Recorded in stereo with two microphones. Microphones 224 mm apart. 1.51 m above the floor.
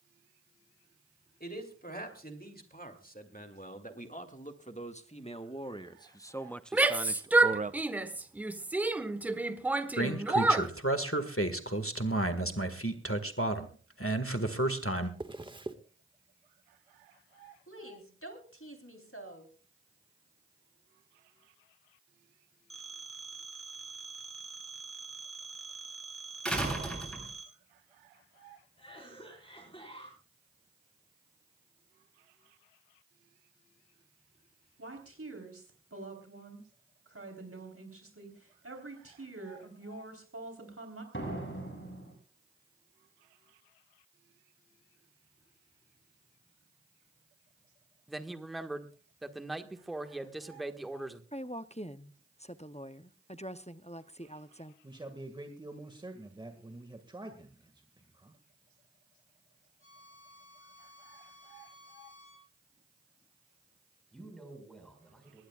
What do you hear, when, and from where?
1.4 s a man speaking: 45° left (ahead or behind), 3 m; by 7.7 s 35° right (ahead or behind), 0.6 m
6.7 s a shout: 5° right (ahead or behind), 1.3 m
10.0 s a man speaking: 75° left (ahead or behind), 1.7 m
15.2 s a zipper: 20° right (ahead or behind), 1.2 m
17.7 s a woman speaking: 75° left (ahead or behind), 3.5 m
22.7 s a phone ringing: centre (ahead or behind), 6.5 m
26.4 s a door slam: 5° left (ahead or behind), 8 m
28.8 s a cough: 25° left (ahead or behind), 4.5 m
34.8 s a woman speaking: 80° right, 3.5 m
41.1 s a door slam: 65° left (ahead or behind), 6 m
48.1 s a man speaking: centre (ahead or behind), 1.5 m
51.3 s a woman speaking: 30° left (ahead or behind), 0.7 m
54.8 s a man speaking: 20° right (ahead or behind), 1.9 m
59.8 s a violin: 65° left (ahead or behind), 10 m
64.1 s a man speaking: 5° left (ahead or behind), 5 m